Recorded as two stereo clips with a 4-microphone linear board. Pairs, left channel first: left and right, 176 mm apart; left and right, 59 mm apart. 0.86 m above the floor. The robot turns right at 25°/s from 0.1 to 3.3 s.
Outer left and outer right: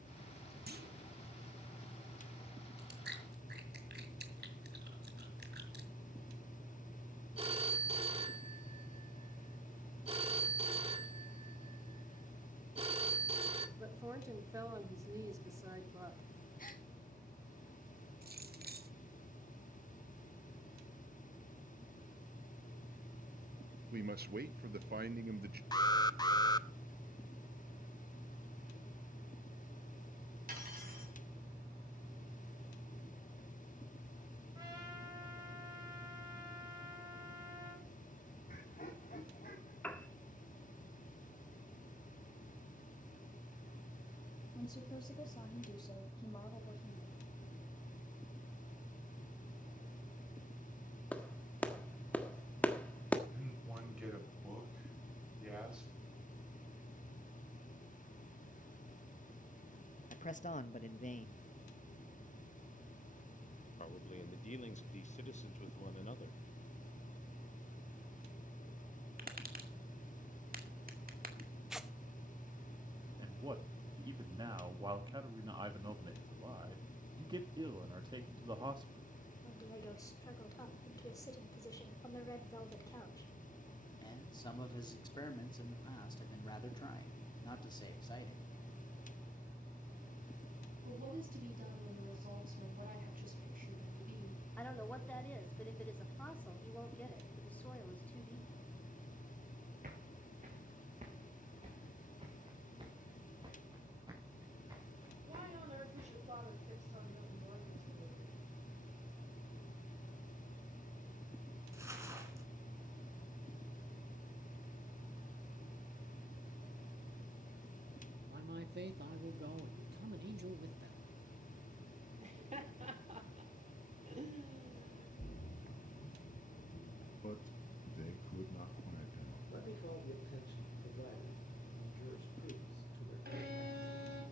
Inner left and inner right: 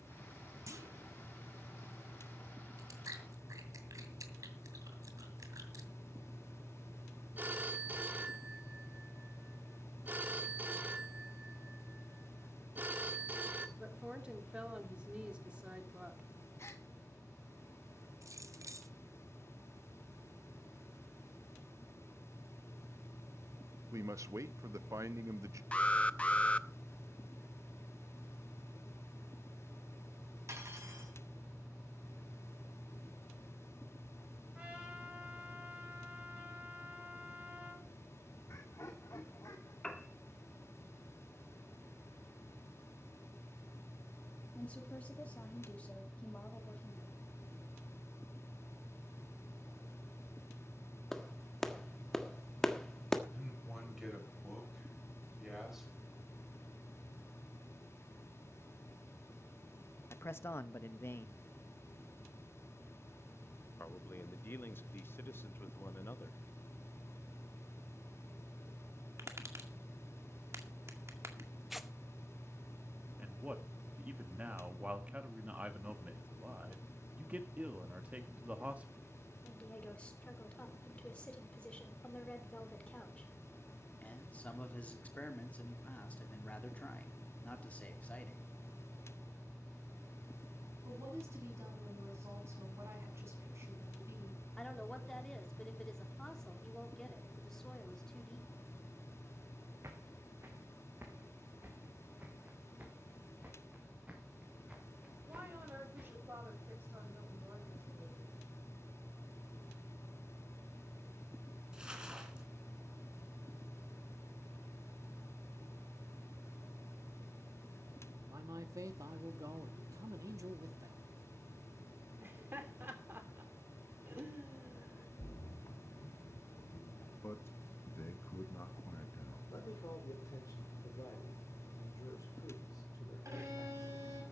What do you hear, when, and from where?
0.7 s a clunk: 65° right (ahead or behind), 2 m; by 1.1 s 70° right (ahead or behind), 2 m
2.8 s chewing: 80° right, 2.5 m; by 5.9 s 75° right (ahead or behind), 2.5 m
7.4 s a phone ringing: 35° right (ahead or behind), 1.4 m
13.8 s a woman speaking: 20° right (ahead or behind), 2.5 m
16.6 s a gasp: 50° left (ahead or behind), 1.5 m
18.2 s keys jangling: 65° right (ahead or behind), 0.6 m
23.9 s a man speaking: 65° right (ahead or behind), 0.7 m
25.7 s an alarm: 25° left (ahead or behind), 0.5 m
30.5 s cutlery clinking: 55° right (ahead or behind), 4 m
34.5 s a trumpet: 20° right (ahead or behind), 5 m
38.5 s laughter: 50° left (ahead or behind), 2 m
39.8 s a piano: 10° left (ahead or behind), 2 m
44.5 s a woman speaking: 25° left (ahead or behind), 2.5 m
51.1 s a clap: 10° left (ahead or behind), 1.5 m
53.3 s a man speaking: 5° right (ahead or behind), 5 m
60.1 s a man speaking: 45° left (ahead or behind), 0.8 m
63.8 s a man speaking: 40° left (ahead or behind), 0.7 m
69.2 s tapping: 55° right (ahead or behind), 2 m
71.7 s tearing paper: 5° right (ahead or behind), 1.0 m
73.2 s a man speaking: 25° right (ahead or behind), 1.8 m
79.4 s a woman speaking: 20° left (ahead or behind), 3.5 m
84.0 s a man speaking: 25° left (ahead or behind), 2.5 m
90.8 s a woman speaking: 50° right (ahead or behind), 7 m
94.6 s a woman speaking: 10° left (ahead or behind), 2.5 m
99.8 s footsteps: 50° right (ahead or behind), 4 m; by 106.1 s 15° right (ahead or behind), 6.5 m
105.3 s a woman speaking: 40° right (ahead or behind), 6 m
111.7 s crumpling: 15° right (ahead or behind), 3 m
118.3 s a man speaking: 70° right (ahead or behind), 1.4 m
122.2 s laughter: 40° right (ahead or behind), 3 m
125.2 s a splash: 70° left (ahead or behind), 1.9 m
127.2 s a man speaking: 45° left (ahead or behind), 1.3 m
129.5 s a man speaking: 80° left, 3 m
133.2 s a violin: 65° right (ahead or behind), 5.5 m